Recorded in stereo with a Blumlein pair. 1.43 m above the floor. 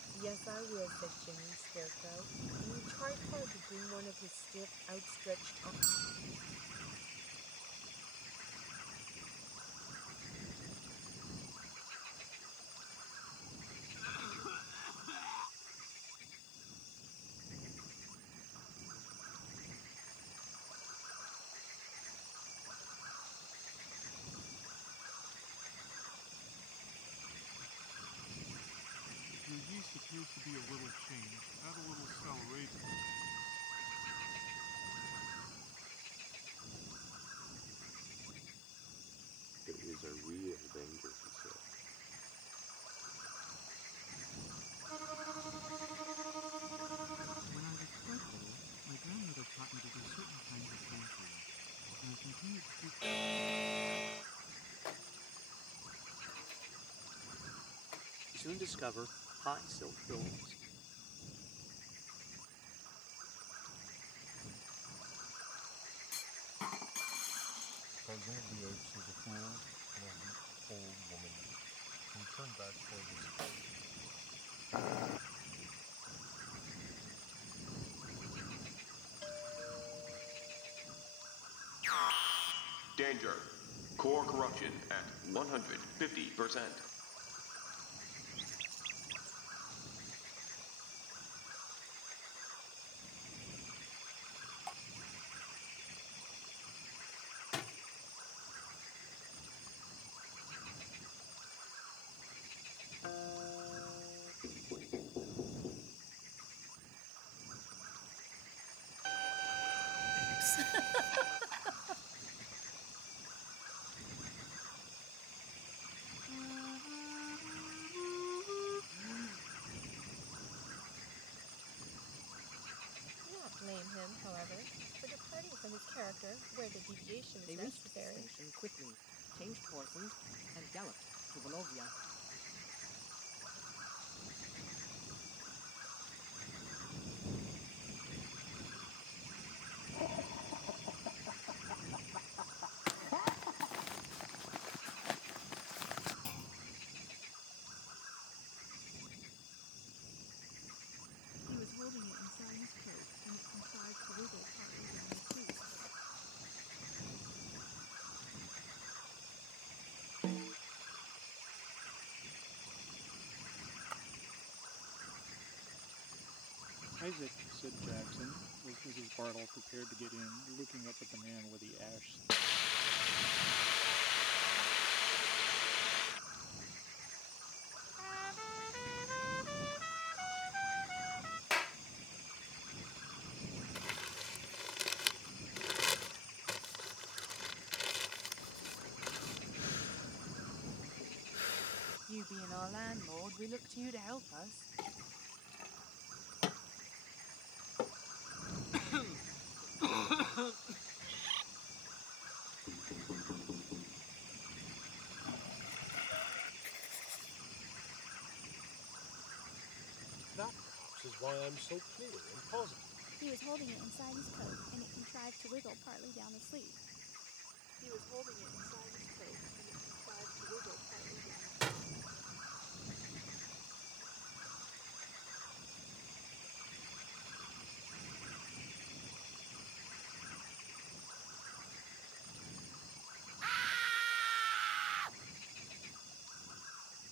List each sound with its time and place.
0.1 s a woman speaking: 20° right
5.8 s a bell: 45° right
13.9 s a cough: 45° left
29.3 s a man speaking: 45° left
32.8 s a trumpet: 50° right
39.7 s a man speaking: 10° right
44.9 s a violin: 25° right
47.5 s a man speaking: 50° left
53.0 s a buzzer: straight ahead
54.9 s a microwave: 45° left
58.3 s a man speaking: 15° right
66.1 s a clunk: 30° left
68.0 s a man speaking: 10° right
73.4 s a snare drum: 40° right
74.7 s boiling: 45° left
79.2 s a doorbell: 25° left
81.8 s an alarm: 45° left
88.3 s a bird: 50° right
94.7 s dripping: 5° left
97.5 s a door slam: 30° left
103.0 s a guitar: 55° left
104.4 s knocking: 25° left
109.0 s a violin: 45° right
110.4 s a giggle: 35° right
116.3 s a flute: 25° left
118.9 s a gasp: 15° left
123.2 s a woman speaking: 45° right
127.5 s a man speaking: 5° left
139.9 s laughter: 55° left
142.9 s crumpling: 25° left
146.2 s a clunk: 35° left
151.5 s a woman speaking: 60° left
155.1 s writing: 35° left
160.2 s a snare drum: 35° right
163.9 s a splash: 20° right
167.0 s a man speaking: 15° right
172.3 s a hiss: 35° left
178.0 s a trumpet: straight ahead
181.5 s a clap: 10° left
183.8 s crumpling: 10° left
188.4 s breathing: 65° left
192.1 s a woman speaking: 15° right
194.8 s a clink: 45° left
198.7 s a cough: 30° left
201.0 s a bird: 55° right
202.7 s knocking: 25° left
205.2 s a toilet flushing: 65° left
206.6 s writing: 50° left
210.3 s a man speaking: 45° left
213.2 s a woman speaking: 55° left
217.8 s a woman speaking: 40° right
221.6 s a door slam: 25° right
233.4 s a scream: 30° right